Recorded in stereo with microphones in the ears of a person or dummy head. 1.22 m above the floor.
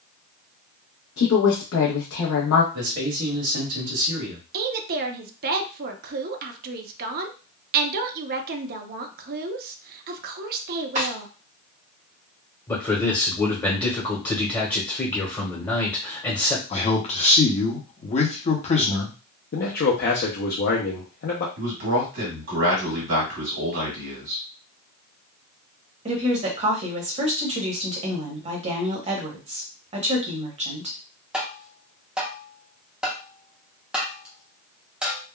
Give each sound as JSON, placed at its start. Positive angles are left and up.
{"t": 1.2, "sound": "a woman speaking", "side_deg": 85, "distance_m": 0.8}
{"t": 2.7, "sound": "a man speaking", "side_deg": -60, "distance_m": 1.4}
{"t": 4.5, "sound": "a woman speaking", "side_deg": -55, "distance_m": 0.7}
{"t": 10.9, "sound": "a drawer", "side_deg": -30, "distance_m": 1.1}
{"t": 12.7, "sound": "a man speaking", "side_deg": 20, "distance_m": 1.0}
{"t": 16.7, "sound": "a man speaking", "side_deg": 35, "distance_m": 0.7}
{"t": 19.5, "sound": "a man speaking", "side_deg": 50, "distance_m": 0.6}
{"t": 21.6, "sound": "a man speaking", "side_deg": -60, "distance_m": 1.6}
{"t": 26.1, "sound": "a woman speaking", "side_deg": -30, "distance_m": 1.0}
{"t": 31.3, "sound": "tapping", "side_deg": -5, "distance_m": 0.6}